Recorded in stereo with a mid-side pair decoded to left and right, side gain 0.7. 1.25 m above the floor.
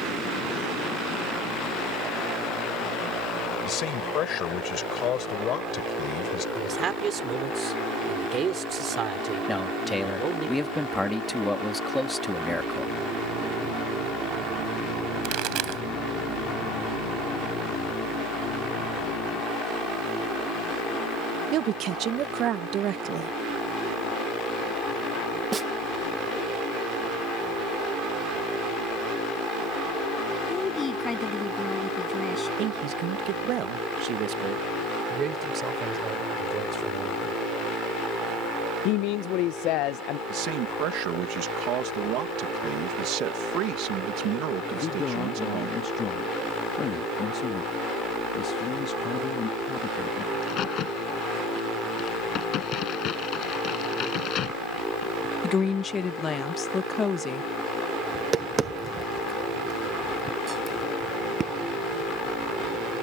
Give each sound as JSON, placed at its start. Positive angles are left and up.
{"t": 3.6, "sound": "a man speaking", "azimuth_deg": 50}
{"t": 6.5, "sound": "a man speaking", "azimuth_deg": -40}
{"t": 9.5, "sound": "a man speaking", "azimuth_deg": 5}
{"t": 15.2, "sound": "a pop", "azimuth_deg": -60}
{"t": 21.5, "sound": "a woman speaking", "azimuth_deg": -50}
{"t": 25.5, "sound": "a snare drum", "azimuth_deg": -25}
{"t": 30.5, "sound": "a woman speaking", "azimuth_deg": 20}
{"t": 32.6, "sound": "a man speaking", "azimuth_deg": -55}
{"t": 35.1, "sound": "a man speaking", "azimuth_deg": -35}
{"t": 38.9, "sound": "a woman speaking", "azimuth_deg": 65}
{"t": 40.3, "sound": "a man speaking", "azimuth_deg": -60}
{"t": 44.7, "sound": "a man speaking", "azimuth_deg": 35}
{"t": 50.3, "sound": "a crack", "azimuth_deg": 50}
{"t": 55.4, "sound": "a woman speaking", "azimuth_deg": 25}
{"t": 58.1, "sound": "tapping", "azimuth_deg": -30}